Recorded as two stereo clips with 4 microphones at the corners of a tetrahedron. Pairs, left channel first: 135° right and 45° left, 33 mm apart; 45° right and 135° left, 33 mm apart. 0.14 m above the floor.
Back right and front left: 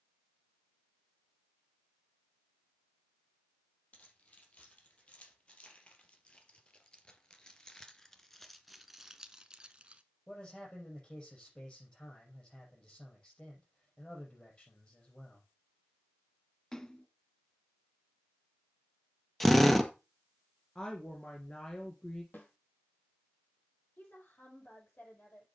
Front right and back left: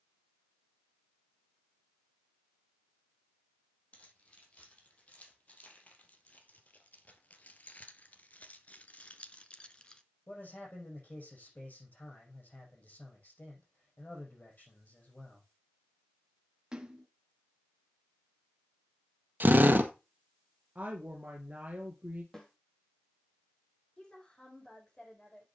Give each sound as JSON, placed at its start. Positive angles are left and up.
{"t": 3.9, "sound": "keys jangling", "azimuth_deg": -90, "distance_m": 4.5}
{"t": 10.3, "sound": "a man speaking", "azimuth_deg": -75, "distance_m": 5.5}
{"t": 16.7, "sound": "a splash", "azimuth_deg": 175, "distance_m": 1.2}
{"t": 19.4, "sound": "a drill", "azimuth_deg": 140, "distance_m": 1.4}
{"t": 20.8, "sound": "a woman speaking", "azimuth_deg": 175, "distance_m": 2.0}
{"t": 22.3, "sound": "a snare drum", "azimuth_deg": -115, "distance_m": 5.5}
{"t": 24.0, "sound": "a woman speaking", "azimuth_deg": -110, "distance_m": 7.0}